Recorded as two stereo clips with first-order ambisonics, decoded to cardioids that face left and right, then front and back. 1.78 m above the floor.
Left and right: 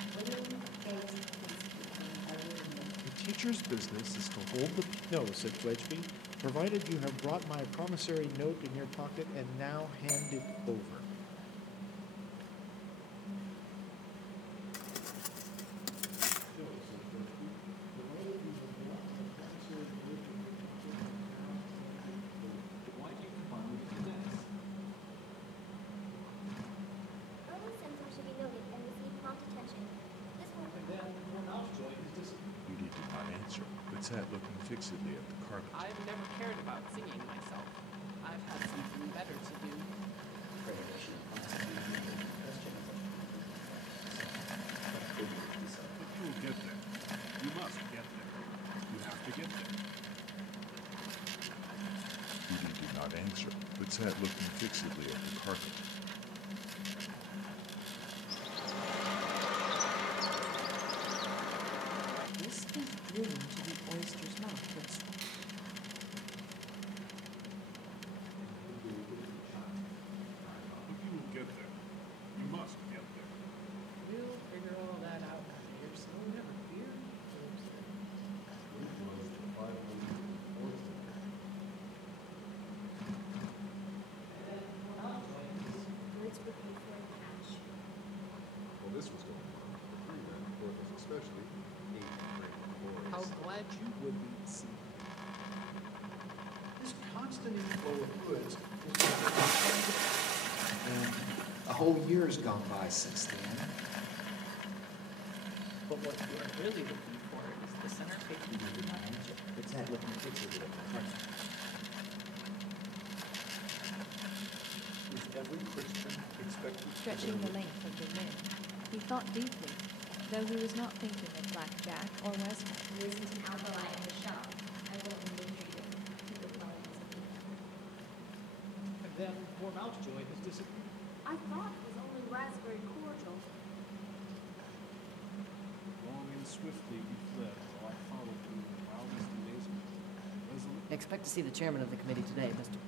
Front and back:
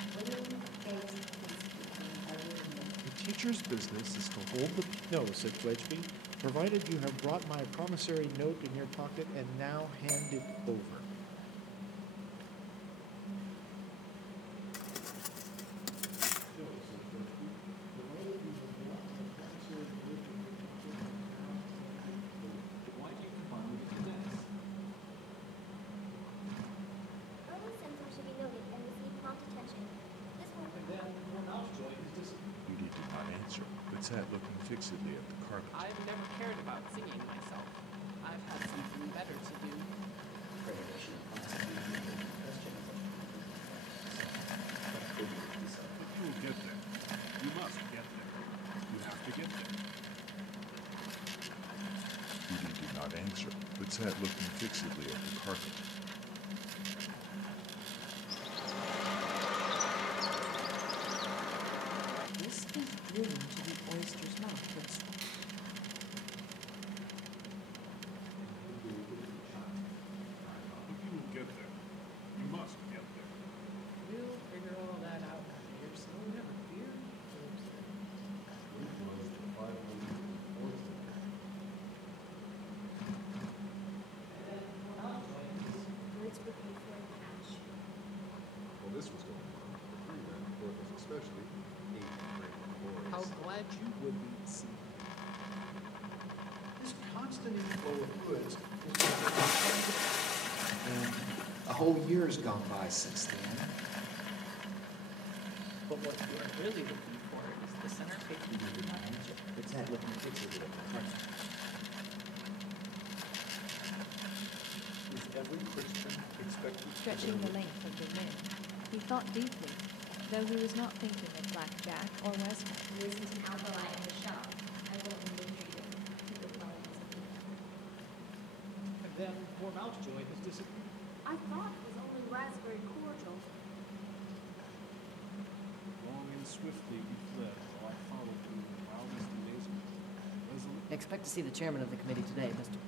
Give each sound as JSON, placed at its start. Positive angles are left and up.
{"t": 0.1, "sound": "a woman speaking", "azimuth_deg": 155, "distance_m": 5.5}
{"t": 3.0, "sound": "a man speaking", "azimuth_deg": 130, "distance_m": 0.5}
{"t": 5.1, "sound": "a man speaking", "azimuth_deg": 145, "distance_m": 0.5}
{"t": 10.1, "sound": "a bell", "azimuth_deg": 160, "distance_m": 3.5}
{"t": 14.7, "sound": "crumpling", "azimuth_deg": 65, "distance_m": 0.8}
{"t": 16.6, "sound": "a man speaking", "azimuth_deg": 115, "distance_m": 5.0}
{"t": 22.9, "sound": "a man speaking", "azimuth_deg": 165, "distance_m": 1.9}
{"t": 27.5, "sound": "a woman speaking", "azimuth_deg": -140, "distance_m": 3.5}
{"t": 30.7, "sound": "a man speaking", "azimuth_deg": 170, "distance_m": 6.5}
{"t": 32.7, "sound": "a man speaking", "azimuth_deg": -175, "distance_m": 0.6}
{"t": 35.7, "sound": "a woman speaking", "azimuth_deg": -150, "distance_m": 0.9}
{"t": 40.6, "sound": "a man speaking", "azimuth_deg": 165, "distance_m": 7.0}
{"t": 46.0, "sound": "a man speaking", "azimuth_deg": -160, "distance_m": 0.8}
{"t": 52.5, "sound": "a man speaking", "azimuth_deg": 85, "distance_m": 0.5}
{"t": 58.3, "sound": "a bird", "azimuth_deg": 70, "distance_m": 0.9}
{"t": 62.4, "sound": "a woman speaking", "azimuth_deg": 5, "distance_m": 0.7}
{"t": 65.2, "sound": "a finger snap", "azimuth_deg": -145, "distance_m": 1.0}
{"t": 68.4, "sound": "a man speaking", "azimuth_deg": 135, "distance_m": 5.5}
{"t": 70.9, "sound": "a man speaking", "azimuth_deg": -90, "distance_m": 1.7}
{"t": 74.0, "sound": "a woman speaking", "azimuth_deg": -95, "distance_m": 1.6}
{"t": 78.7, "sound": "a man speaking", "azimuth_deg": 140, "distance_m": 3.5}
{"t": 84.3, "sound": "a man speaking", "azimuth_deg": 125, "distance_m": 5.5}
{"t": 86.1, "sound": "a woman speaking", "azimuth_deg": 105, "distance_m": 3.0}
{"t": 88.8, "sound": "a man speaking", "azimuth_deg": 115, "distance_m": 2.0}
{"t": 93.1, "sound": "a woman speaking", "azimuth_deg": 10, "distance_m": 0.5}
{"t": 96.8, "sound": "a man speaking", "azimuth_deg": -140, "distance_m": 3.0}
{"t": 98.9, "sound": "a splash", "azimuth_deg": -70, "distance_m": 1.1}
{"t": 100.8, "sound": "a man speaking", "azimuth_deg": 125, "distance_m": 1.7}
{"t": 105.9, "sound": "a man speaking", "azimuth_deg": 130, "distance_m": 1.2}
{"t": 108.5, "sound": "a man speaking", "azimuth_deg": 160, "distance_m": 1.3}
{"t": 115.1, "sound": "a man speaking", "azimuth_deg": -25, "distance_m": 1.2}
{"t": 117.0, "sound": "a woman speaking", "azimuth_deg": 10, "distance_m": 0.6}
{"t": 122.9, "sound": "a woman speaking", "azimuth_deg": -175, "distance_m": 7.5}
{"t": 129.0, "sound": "a man speaking", "azimuth_deg": 140, "distance_m": 1.4}
{"t": 131.2, "sound": "a woman speaking", "azimuth_deg": 155, "distance_m": 1.8}
{"t": 136.0, "sound": "a man speaking", "azimuth_deg": 170, "distance_m": 1.0}
{"t": 140.9, "sound": "a man speaking", "azimuth_deg": -110, "distance_m": 0.6}